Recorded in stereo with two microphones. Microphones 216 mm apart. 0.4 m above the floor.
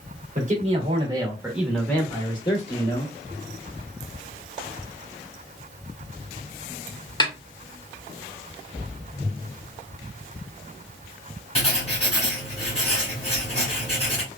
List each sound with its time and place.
0.3 s a man speaking: 35° right (ahead or behind), 1.2 m; by 3.1 s 40° left (ahead or behind), 1.2 m
7.2 s a snare drum: 20° left (ahead or behind), 0.8 m
11.6 s writing: 30° left (ahead or behind), 1.7 m